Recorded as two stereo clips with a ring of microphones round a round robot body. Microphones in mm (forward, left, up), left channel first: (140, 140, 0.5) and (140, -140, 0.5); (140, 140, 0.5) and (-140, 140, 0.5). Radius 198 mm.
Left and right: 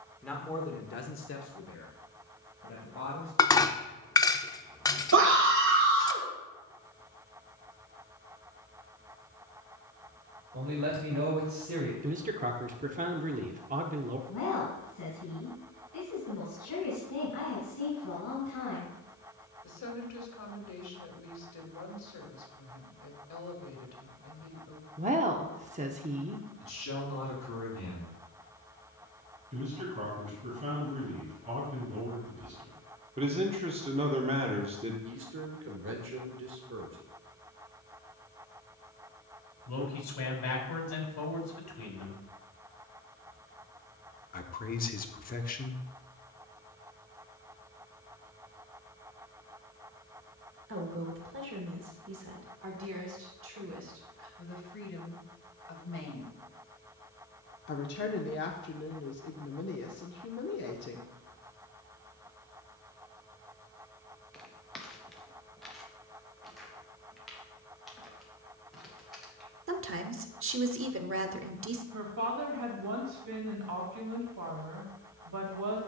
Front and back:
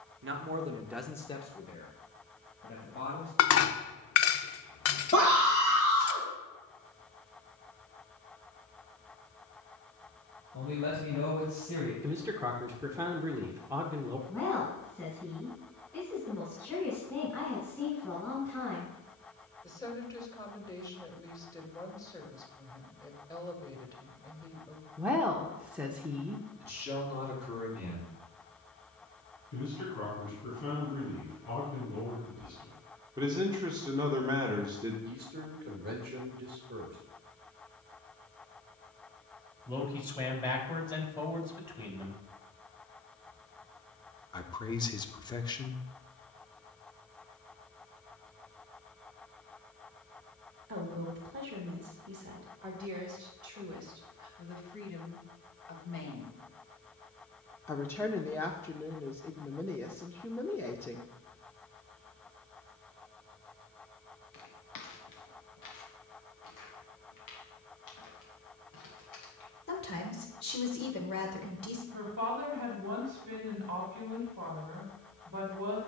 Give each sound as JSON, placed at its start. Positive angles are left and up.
{"t": 0.2, "sound": "a man speaking", "azimuth_deg": 180, "distance_m": 0.9}
{"t": 3.4, "sound": "dishes clattering", "azimuth_deg": 15, "distance_m": 0.6}
{"t": 5.1, "sound": "a scream", "azimuth_deg": -70, "distance_m": 3.0}
{"t": 10.5, "sound": "a man speaking", "azimuth_deg": -55, "distance_m": 1.7}
{"t": 12.0, "sound": "a man speaking", "azimuth_deg": -110, "distance_m": 0.7}
{"t": 14.3, "sound": "a woman speaking", "azimuth_deg": 80, "distance_m": 3.0}
{"t": 19.6, "sound": "a woman speaking", "azimuth_deg": 75, "distance_m": 2.5}
{"t": 25.0, "sound": "a woman speaking", "azimuth_deg": -100, "distance_m": 0.7}
{"t": 26.6, "sound": "a man speaking", "azimuth_deg": 55, "distance_m": 5.0}
{"t": 29.5, "sound": "a man speaking", "azimuth_deg": -25, "distance_m": 4.0}
{"t": 33.2, "sound": "a man speaking", "azimuth_deg": -125, "distance_m": 0.8}
{"t": 35.0, "sound": "a man speaking", "azimuth_deg": -130, "distance_m": 1.1}
{"t": 39.7, "sound": "a man speaking", "azimuth_deg": 70, "distance_m": 3.0}
{"t": 44.3, "sound": "a man speaking", "azimuth_deg": 65, "distance_m": 0.8}
{"t": 50.7, "sound": "a woman speaking", "azimuth_deg": -130, "distance_m": 1.2}
{"t": 52.6, "sound": "a woman speaking", "azimuth_deg": -110, "distance_m": 1.5}
{"t": 54.4, "sound": "a woman speaking", "azimuth_deg": 45, "distance_m": 2.5}
{"t": 57.7, "sound": "a woman speaking", "azimuth_deg": 75, "distance_m": 0.9}
{"t": 64.3, "sound": "footsteps", "azimuth_deg": 0, "distance_m": 2.5}
{"t": 69.7, "sound": "a woman speaking", "azimuth_deg": -55, "distance_m": 1.1}
{"t": 71.9, "sound": "a woman speaking", "azimuth_deg": -120, "distance_m": 2.0}